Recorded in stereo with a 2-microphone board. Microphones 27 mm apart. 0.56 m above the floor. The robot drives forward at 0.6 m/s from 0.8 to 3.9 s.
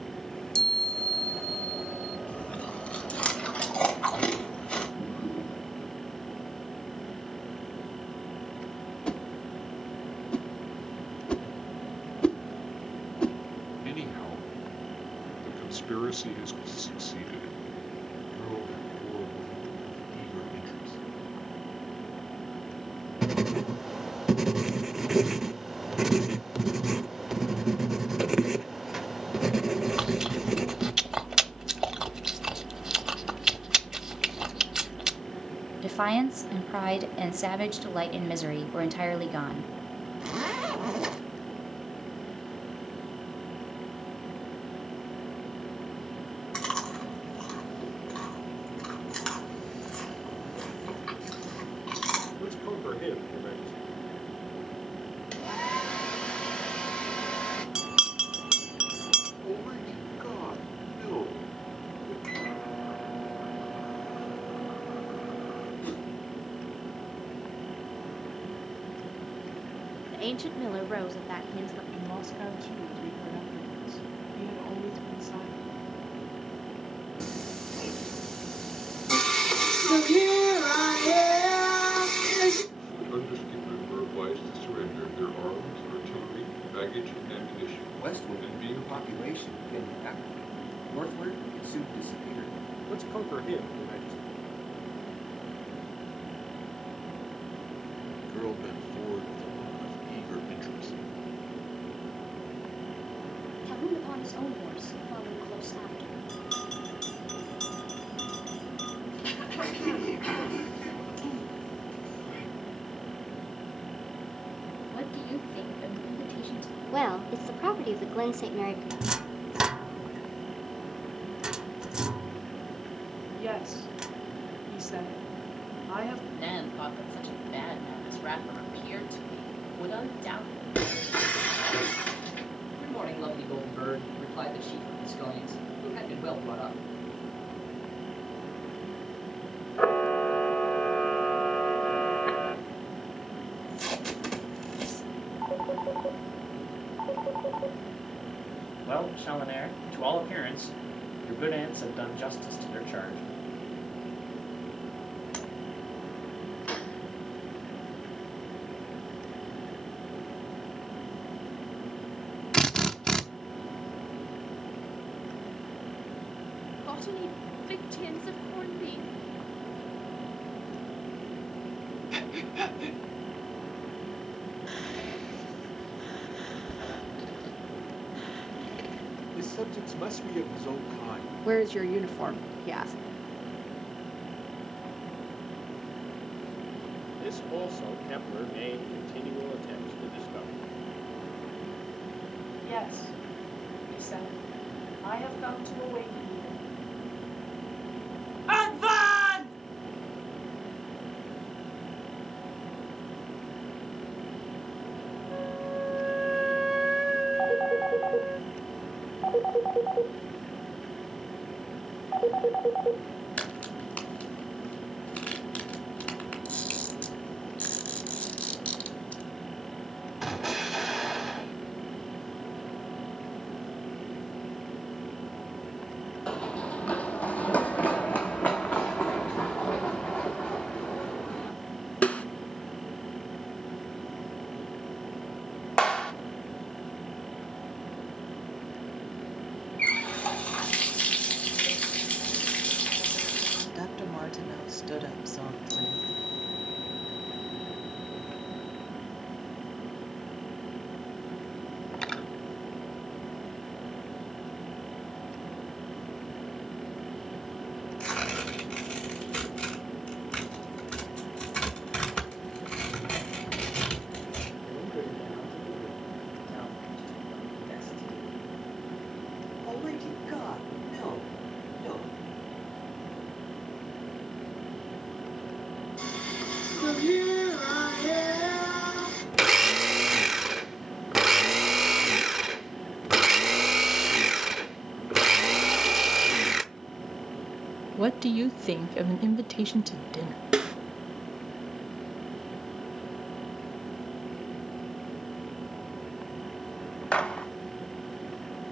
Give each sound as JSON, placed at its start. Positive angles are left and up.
{"t": 0.3, "sound": "a chime", "side_deg": 35, "distance_m": 0.8}
{"t": 2.3, "sound": "chewing", "side_deg": 60, "distance_m": 1.9}
{"t": 5.0, "sound": "a drawer", "side_deg": 55, "distance_m": 2.0}
{"t": 9.1, "sound": "a whoosh", "side_deg": 35, "distance_m": 0.6}
{"t": 13.8, "sound": "a man speaking", "side_deg": 20, "distance_m": 0.8}
{"t": 18.2, "sound": "a man speaking", "side_deg": 45, "distance_m": 3.5}
{"t": 23.2, "sound": "writing", "side_deg": -10, "distance_m": 0.5}
{"t": 29.9, "sound": "chewing", "side_deg": -15, "distance_m": 0.7}
{"t": 35.8, "sound": "a woman speaking", "side_deg": -10, "distance_m": 1.1}
{"t": 40.2, "sound": "a zipper", "side_deg": -20, "distance_m": 1.1}
{"t": 46.5, "sound": "chewing", "side_deg": 30, "distance_m": 4.0}
{"t": 52.4, "sound": "a man speaking", "side_deg": 45, "distance_m": 2.0}
{"t": 55.3, "sound": "a hair dryer", "side_deg": 40, "distance_m": 1.4}
{"t": 57.8, "sound": "a bell", "side_deg": -30, "distance_m": 0.8}
{"t": 59.4, "sound": "a man speaking", "side_deg": 45, "distance_m": 5.5}
{"t": 62.2, "sound": "a microwave", "side_deg": 30, "distance_m": 4.5}
{"t": 65.8, "sound": "a whoosh", "side_deg": 75, "distance_m": 2.5}
{"t": 70.1, "sound": "a woman speaking", "side_deg": 10, "distance_m": 0.6}
{"t": 71.9, "sound": "a woman speaking", "side_deg": -5, "distance_m": 1.2}
{"t": 77.2, "sound": "singing", "side_deg": 25, "distance_m": 1.5}
{"t": 82.7, "sound": "a man speaking", "side_deg": 30, "distance_m": 4.0}
{"t": 88.0, "sound": "a man speaking", "side_deg": 70, "distance_m": 2.5}
{"t": 92.9, "sound": "a man speaking", "side_deg": 30, "distance_m": 1.1}
{"t": 98.2, "sound": "a man speaking", "side_deg": 25, "distance_m": 1.2}
{"t": 103.7, "sound": "a woman speaking", "side_deg": 35, "distance_m": 3.0}
{"t": 106.3, "sound": "a bell", "side_deg": 30, "distance_m": 1.9}
{"t": 109.1, "sound": "throat clearing", "side_deg": 50, "distance_m": 5.0}
{"t": 114.9, "sound": "a woman speaking", "side_deg": 65, "distance_m": 3.5}
{"t": 116.9, "sound": "a woman speaking", "side_deg": 15, "distance_m": 1.2}
{"t": 118.9, "sound": "a cupboard door", "side_deg": -20, "distance_m": 0.7}
{"t": 123.4, "sound": "a woman speaking", "side_deg": -20, "distance_m": 1.3}
{"t": 126.3, "sound": "a woman speaking", "side_deg": 65, "distance_m": 3.5}
{"t": 130.8, "sound": "breaking glass", "side_deg": 65, "distance_m": 4.0}
{"t": 132.8, "sound": "a man speaking", "side_deg": 45, "distance_m": 4.5}
{"t": 139.8, "sound": "a camera shutter", "side_deg": 45, "distance_m": 1.3}
{"t": 143.5, "sound": "tape being pulled", "side_deg": 10, "distance_m": 2.5}
{"t": 145.4, "sound": "a phone ringing", "side_deg": 10, "distance_m": 0.8}
{"t": 148.9, "sound": "a man speaking", "side_deg": 70, "distance_m": 3.0}
{"t": 155.3, "sound": "tapping", "side_deg": 45, "distance_m": 3.0}
{"t": 156.7, "sound": "a gunshot", "side_deg": 60, "distance_m": 2.0}
{"t": 162.5, "sound": "a drill", "side_deg": 30, "distance_m": 0.8}
{"t": 166.9, "sound": "a woman speaking", "side_deg": 50, "distance_m": 1.2}
{"t": 172.1, "sound": "breathing", "side_deg": -5, "distance_m": 1.3}
{"t": 174.7, "sound": "whispering", "side_deg": 20, "distance_m": 0.9}
{"t": 179.3, "sound": "a man speaking", "side_deg": 30, "distance_m": 1.4}
{"t": 181.4, "sound": "a woman speaking", "side_deg": 10, "distance_m": 0.7}
{"t": 187.2, "sound": "a man speaking", "side_deg": 20, "distance_m": 1.1}
{"t": 192.6, "sound": "a woman speaking", "side_deg": 65, "distance_m": 4.0}
{"t": 198.5, "sound": "a shout", "side_deg": -10, "distance_m": 2.5}
{"t": 205.3, "sound": "a flute", "side_deg": 5, "distance_m": 0.8}
{"t": 207.4, "sound": "a phone ringing", "side_deg": 10, "distance_m": 1.3}
{"t": 213.4, "sound": "a crack", "side_deg": 55, "distance_m": 2.5}
{"t": 216.4, "sound": "a camera shutter", "side_deg": 50, "distance_m": 1.1}
{"t": 220.2, "sound": "an explosion", "side_deg": 0, "distance_m": 1.3}
{"t": 226.3, "sound": "running footsteps", "side_deg": 20, "distance_m": 0.7}
{"t": 232.0, "sound": "a snare drum", "side_deg": 50, "distance_m": 0.8}
{"t": 235.8, "sound": "a clap", "side_deg": 35, "distance_m": 1.0}
{"t": 239.8, "sound": "a running tap", "side_deg": 60, "distance_m": 1.0}
{"t": 243.8, "sound": "a woman speaking", "side_deg": -15, "distance_m": 0.8}
{"t": 245.3, "sound": "a chime", "side_deg": 35, "distance_m": 2.0}
{"t": 251.9, "sound": "cutlery clinking", "side_deg": 25, "distance_m": 0.7}
{"t": 258.0, "sound": "tearing paper", "side_deg": 40, "distance_m": 5.5}
{"t": 264.6, "sound": "a man speaking", "side_deg": 40, "distance_m": 5.0}
{"t": 269.6, "sound": "a man speaking", "side_deg": 25, "distance_m": 4.5}
{"t": 276.0, "sound": "singing", "side_deg": 50, "distance_m": 1.6}
{"t": 279.3, "sound": "a blender", "side_deg": -10, "distance_m": 0.7}
{"t": 288.0, "sound": "a woman speaking", "side_deg": -5, "distance_m": 0.6}
{"t": 290.5, "sound": "a snare drum", "side_deg": -20, "distance_m": 1.3}
{"t": 297.1, "sound": "a gunshot", "side_deg": 45, "distance_m": 0.8}